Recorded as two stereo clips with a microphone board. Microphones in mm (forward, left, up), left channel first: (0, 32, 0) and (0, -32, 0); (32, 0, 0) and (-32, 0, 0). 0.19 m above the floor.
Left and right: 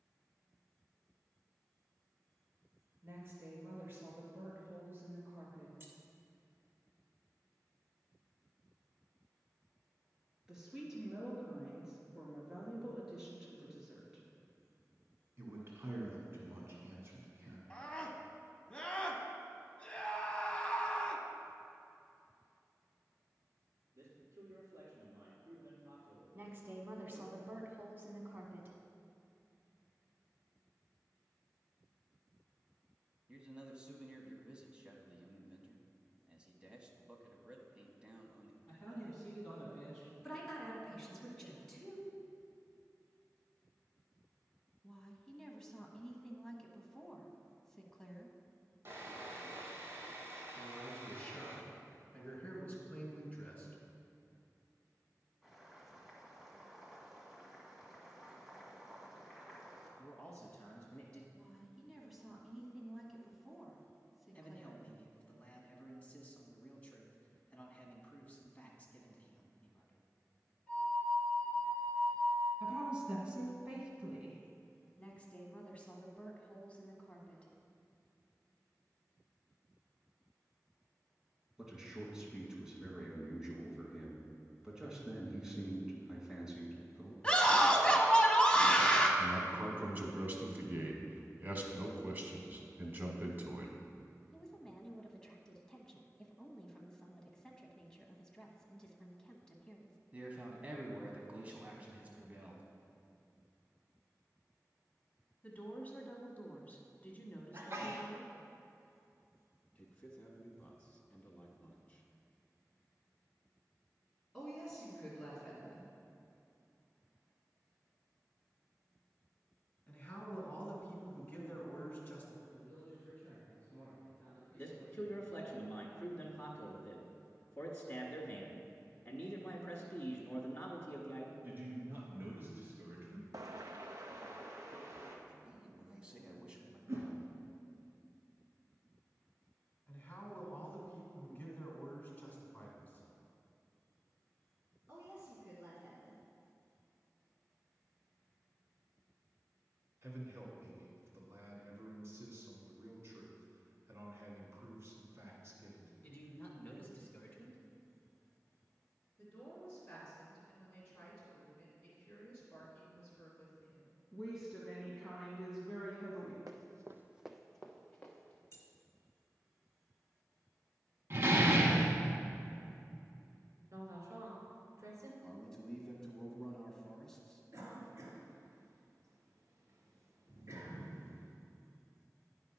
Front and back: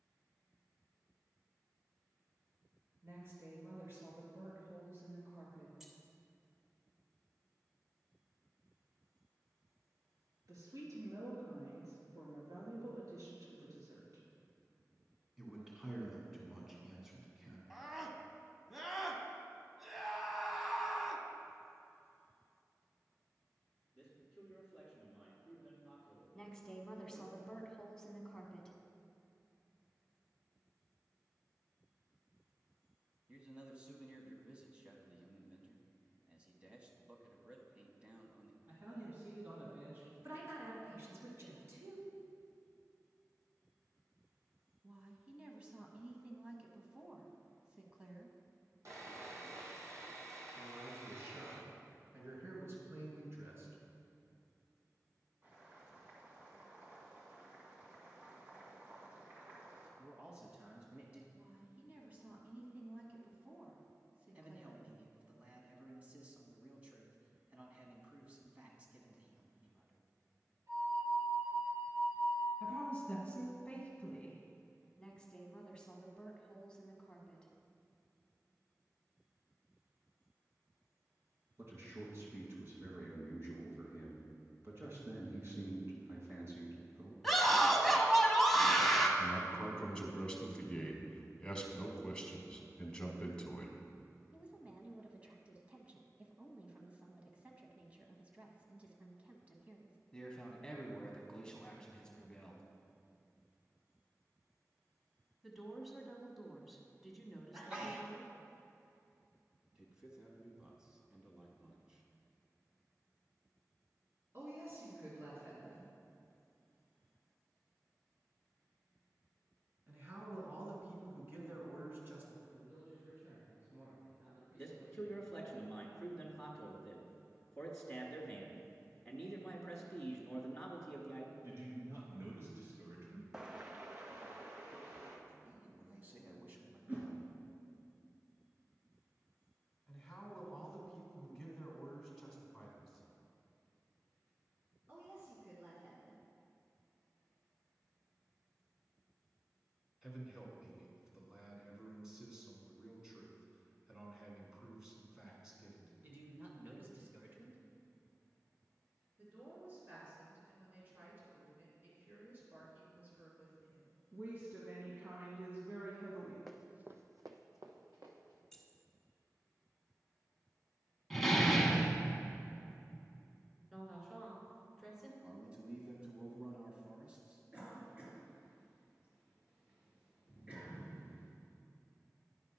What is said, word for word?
Next day Mother saw the burnt holes in the carpet. The sweet and mellow kinds form a valuable addition to the dessert. It would tire them to watch answer the cat. Ah! Ah! Ah! This peculiar reflection of mine proved unpopular. Next day Mother saw the burnt holes in the carpet. Here's another souvenir of your visit, shouted the young inventor, as he dashed the bucket of red paint down on the... I found him seated on a bench. But I got out of patience with Joe, too. Why, he never saw anything like it before, said Claire. Her eyes were sharp, and her hair was plainly dressed. There were also times when it did... Why, he never saw anything like it before, said Heaven Claire. Help me if the lad ever insists on the real truth and on having proofs and facts given to him, he muttered. I promised them so faithfully. Next day Mother saw the burnt holes in the carpet. Such a short speech was very unusual for him, but just then he seemed, I fancied, a little... Oh, God! Matt Clark comes abreast of the gate, asked no questions, and jumped into it. He was a man who would have attracted attention, if only from the somewhat eccentric nature of his dress and his unkempt appearance. They are found everywhere that glacial action has prevailed. The doors are double doors. Did you notice that before? Take Fifth Avenue bus and a light lunch. Oh, yes, you could laugh at me. And how will all the people who give their orders justify... The villagers return next morning. This peculiar reflection of mine proved unpopular with it, for it stabbed their hand, and neither my prestige nor the novelty of the idea... Did you not notice discouragement? I mean when I say I wish I went home. And how will all the people who give their orders justify themselves? Oh, yes, you could laugh at me. Heaven help me if the lad ever insists on the real truth and on having proofs and facts given to him. Did you not notice discouragement? The door was fastened, and when they tried to open it, a furious barking was heard within. Waste of any kind is very heavily... Jean-Valjean, dress it. Are we to leave them to overrun our forests?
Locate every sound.
3.0 s a woman speaking: 135° right, 3 m
5.8 s keys jangling: 100° right, 1.2 m
10.5 s a woman speaking: 170° right, 3 m
15.4 s a man speaking: 100° right, 1.8 m
17.7 s a scream: 100° left, 1.0 m
23.9 s a man speaking: 110° right, 2.5 m
26.3 s a woman speaking: 75° right, 1.1 m
33.3 s a man speaking: 140° right, 1.0 m
38.7 s a man speaking: 165° left, 1.7 m
40.2 s a woman speaking: 170° left, 2 m
44.8 s a woman speaking: 150° left, 1.0 m
48.9 s sawing: 140° right, 1.7 m
50.6 s a man speaking: 155° left, 2.5 m
55.4 s boiling: 170° right, 1.9 m
60.0 s a man speaking: 140° left, 1.1 m
61.3 s a woman speaking: 175° right, 1.6 m
64.3 s a man speaking: 130° left, 1.3 m
70.7 s a flute: 170° left, 3 m
72.6 s a woman speaking: 35° right, 1.7 m
75.0 s a woman speaking: 55° left, 1.1 m
81.6 s a man speaking: 165° right, 2 m
87.2 s a scream: 80° left, 1.0 m
89.2 s a man speaking: 65° right, 1.1 m
94.3 s a woman speaking: 150° left, 1.1 m
100.1 s a man speaking: 60° right, 1.1 m
105.4 s a woman speaking: 90° left, 1.2 m
107.5 s a sneeze: 115° right, 2 m
109.8 s a man speaking: 125° left, 1.2 m
114.3 s a woman speaking: 170° left, 2.5 m
119.9 s a man speaking: 140° left, 2 m
122.5 s a man speaking: 145° left, 2.5 m
124.6 s a man speaking: 70° left, 1.1 m
131.4 s a man speaking: 140° right, 2.5 m
133.3 s footsteps: 100° right, 0.5 m; by 135.2 s 130° right, 2.5 m
135.3 s a man speaking: 150° right, 1.2 m
136.9 s a whoosh: 125° right, 2.5 m
139.9 s a man speaking: 80° left, 1.9 m
144.9 s a woman speaking: 140° right, 1.7 m
150.0 s a man speaking: 100° right, 1.9 m
156.0 s a man speaking: 140° left, 1.7 m
159.2 s a woman speaking: 155° left, 2.0 m
164.1 s a woman speaking: 170° right, 1.3 m
166.5 s running footsteps: 85° right, 0.7 m; by 168.4 s 155° left, 1.8 m
168.5 s keys jangling: 80° left, 1.1 m
171.1 s a door slam: 85° right, 1.0 m
173.7 s a woman speaking: 95° right, 2 m
175.2 s a man speaking: 155° left, 1.0 m
177.5 s a cough: 115° right, 3 m